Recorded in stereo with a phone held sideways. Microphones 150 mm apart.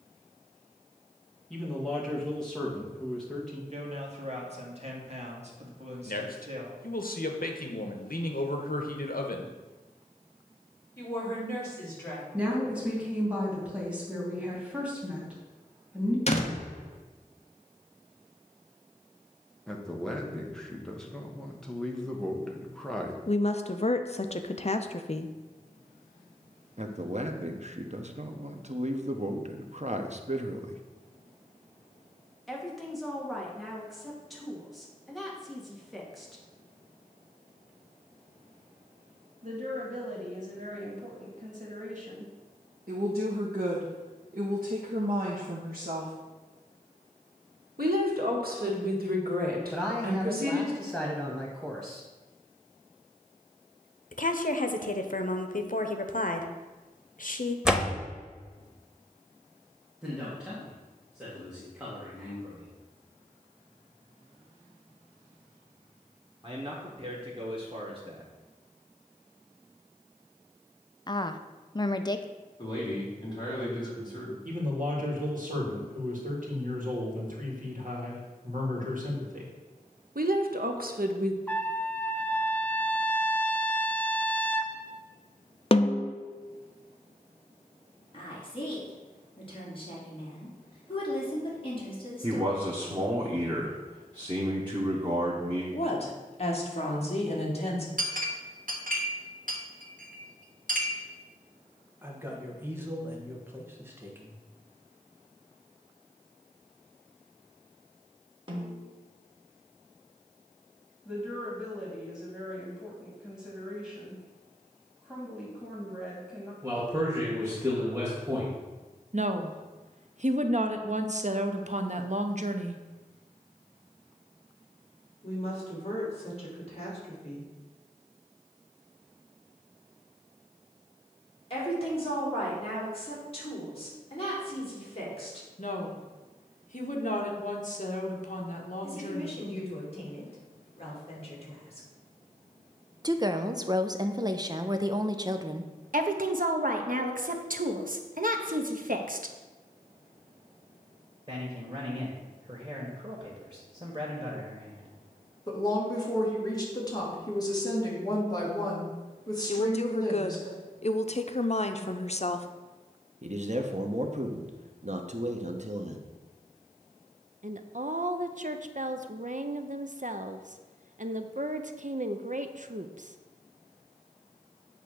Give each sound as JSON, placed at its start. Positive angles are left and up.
{"t": 1.5, "sound": "a man speaking", "side_deg": 5, "distance_m": 2.0}
{"t": 3.7, "sound": "a man speaking", "side_deg": -45, "distance_m": 1.9}
{"t": 6.0, "sound": "a man speaking", "side_deg": 75, "distance_m": 1.0}
{"t": 11.0, "sound": "a woman speaking", "side_deg": 20, "distance_m": 3.5}
{"t": 12.3, "sound": "a woman speaking", "side_deg": -10, "distance_m": 2.5}
{"t": 16.3, "sound": "a door slam", "side_deg": 45, "distance_m": 1.0}
{"t": 19.7, "sound": "a man speaking", "side_deg": 5, "distance_m": 1.2}
{"t": 23.3, "sound": "a woman speaking", "side_deg": 45, "distance_m": 0.6}
{"t": 26.8, "sound": "a man speaking", "side_deg": -50, "distance_m": 0.8}
{"t": 32.5, "sound": "a woman speaking", "side_deg": 0, "distance_m": 1.9}
{"t": 39.4, "sound": "a woman speaking", "side_deg": -55, "distance_m": 2.5}
{"t": 42.9, "sound": "a woman speaking", "side_deg": -80, "distance_m": 1.2}
{"t": 47.8, "sound": "a woman speaking", "side_deg": -85, "distance_m": 1.9}
{"t": 49.7, "sound": "a man speaking", "side_deg": 0, "distance_m": 1.0}
{"t": 54.1, "sound": "a woman speaking", "side_deg": 65, "distance_m": 0.8}
{"t": 57.6, "sound": "a door slam", "side_deg": -5, "distance_m": 1.0}
{"t": 60.0, "sound": "a man speaking", "side_deg": -5, "distance_m": 2.0}
{"t": 66.4, "sound": "a man speaking", "side_deg": -35, "distance_m": 1.2}
{"t": 71.1, "sound": "a woman speaking", "side_deg": 30, "distance_m": 0.5}
{"t": 72.6, "sound": "a man speaking", "side_deg": 30, "distance_m": 2.5}
{"t": 74.5, "sound": "a man speaking", "side_deg": -60, "distance_m": 2.0}
{"t": 80.2, "sound": "a woman speaking", "side_deg": -75, "distance_m": 0.9}
{"t": 81.5, "sound": "a trumpet", "side_deg": 10, "distance_m": 0.6}
{"t": 85.7, "sound": "a snare drum", "side_deg": 40, "distance_m": 0.7}
{"t": 88.1, "sound": "a woman speaking", "side_deg": 35, "distance_m": 2.5}
{"t": 92.2, "sound": "a man speaking", "side_deg": -30, "distance_m": 1.0}
{"t": 95.7, "sound": "a woman speaking", "side_deg": 45, "distance_m": 1.7}
{"t": 98.0, "sound": "a clink", "side_deg": -65, "distance_m": 1.3}
{"t": 102.0, "sound": "a man speaking", "side_deg": -15, "distance_m": 1.6}
{"t": 108.5, "sound": "a snare drum", "side_deg": -35, "distance_m": 1.5}
{"t": 111.0, "sound": "a woman speaking", "side_deg": 0, "distance_m": 3.0}
{"t": 116.6, "sound": "a man speaking", "side_deg": -15, "distance_m": 1.8}
{"t": 119.1, "sound": "a woman speaking", "side_deg": -50, "distance_m": 0.7}
{"t": 125.2, "sound": "a woman speaking", "side_deg": 45, "distance_m": 3.0}
{"t": 131.5, "sound": "a woman speaking", "side_deg": 40, "distance_m": 3.5}
{"t": 135.6, "sound": "a woman speaking", "side_deg": 55, "distance_m": 1.4}
{"t": 138.8, "sound": "a woman speaking", "side_deg": 40, "distance_m": 3.0}
{"t": 143.0, "sound": "a woman speaking", "side_deg": -25, "distance_m": 0.6}
{"t": 145.9, "sound": "a woman speaking", "side_deg": -65, "distance_m": 0.9}
{"t": 151.3, "sound": "a man speaking", "side_deg": -30, "distance_m": 1.5}
{"t": 155.5, "sound": "a woman speaking", "side_deg": 25, "distance_m": 2.0}
{"t": 159.5, "sound": "a woman speaking", "side_deg": 45, "distance_m": 0.6}
{"t": 163.2, "sound": "a man speaking", "side_deg": -50, "distance_m": 0.8}
{"t": 167.4, "sound": "a woman speaking", "side_deg": -55, "distance_m": 0.6}